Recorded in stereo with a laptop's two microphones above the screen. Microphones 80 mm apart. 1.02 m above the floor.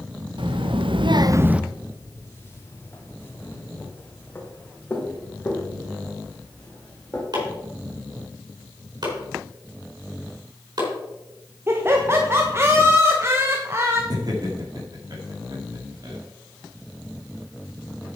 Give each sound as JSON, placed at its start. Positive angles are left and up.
{"t": 0.4, "sound": "a child speaking", "side_deg": -75, "distance_m": 1.1}
{"t": 1.7, "sound": "footsteps", "side_deg": 30, "distance_m": 1.3}
{"t": 7.3, "sound": "chopping", "side_deg": -55, "distance_m": 4.5}
{"t": 11.7, "sound": "laughter", "side_deg": -30, "distance_m": 1.0}
{"t": 14.1, "sound": "laughter", "side_deg": -50, "distance_m": 1.8}